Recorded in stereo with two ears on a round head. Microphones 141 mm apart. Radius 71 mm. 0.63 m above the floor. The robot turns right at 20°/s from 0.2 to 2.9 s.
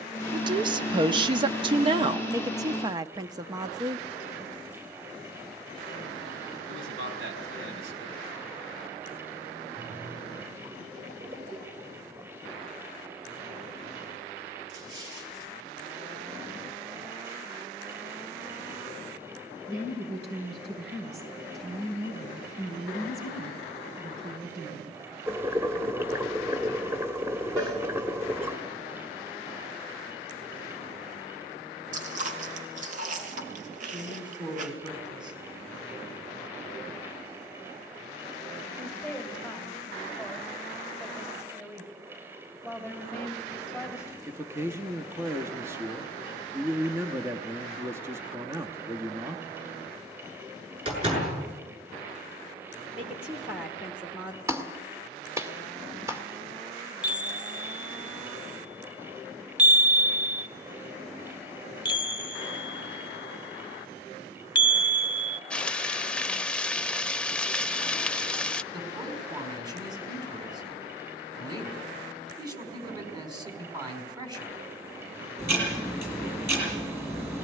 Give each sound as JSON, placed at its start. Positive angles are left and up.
{"t": 0.3, "sound": "a woman speaking", "azimuth_deg": -115, "distance_m": 0.6}
{"t": 2.3, "sound": "a woman speaking", "side_deg": -20, "distance_m": 0.5}
{"t": 6.7, "sound": "a man speaking", "side_deg": -80, "distance_m": 3.5}
{"t": 9.8, "sound": "a splash", "side_deg": -25, "distance_m": 2.5}
{"t": 14.7, "sound": "an explosion", "side_deg": -85, "distance_m": 5.0}
{"t": 19.7, "sound": "a woman speaking", "side_deg": -75, "distance_m": 9.0}
{"t": 25.3, "sound": "boiling", "side_deg": -15, "distance_m": 1.6}
{"t": 27.6, "sound": "a cowbell", "side_deg": -80, "distance_m": 9.0}
{"t": 31.9, "sound": "chewing", "side_deg": -50, "distance_m": 2.0}
{"t": 33.8, "sound": "a woman speaking", "side_deg": -30, "distance_m": 5.5}
{"t": 38.8, "sound": "a woman speaking", "side_deg": -15, "distance_m": 3.0}
{"t": 44.3, "sound": "a man speaking", "side_deg": -15, "distance_m": 0.9}
{"t": 50.9, "sound": "a door slam", "side_deg": -40, "distance_m": 7.0}
{"t": 52.9, "sound": "a woman speaking", "side_deg": -5, "distance_m": 1.6}
{"t": 54.5, "sound": "a clap", "side_deg": -20, "distance_m": 2.0}
{"t": 57.0, "sound": "a chime", "side_deg": -5, "distance_m": 1.8}
{"t": 61.9, "sound": "a chime", "side_deg": 30, "distance_m": 1.0}
{"t": 65.5, "sound": "frying", "side_deg": 5, "distance_m": 0.5}
{"t": 68.7, "sound": "a man speaking", "side_deg": -30, "distance_m": 4.5}
{"t": 75.4, "sound": "ticking", "side_deg": -15, "distance_m": 9.0}